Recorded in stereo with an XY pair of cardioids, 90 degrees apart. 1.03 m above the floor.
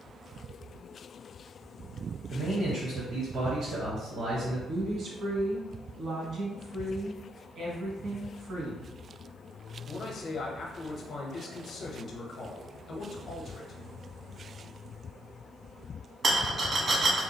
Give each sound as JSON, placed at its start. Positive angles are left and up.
{"t": 2.3, "sound": "a man speaking", "azimuth_deg": -65, "distance_m": 0.9}
{"t": 4.7, "sound": "a woman speaking", "azimuth_deg": -65, "distance_m": 1.1}
{"t": 9.9, "sound": "a man speaking", "azimuth_deg": 55, "distance_m": 0.6}
{"t": 16.2, "sound": "a rattle", "azimuth_deg": -55, "distance_m": 0.8}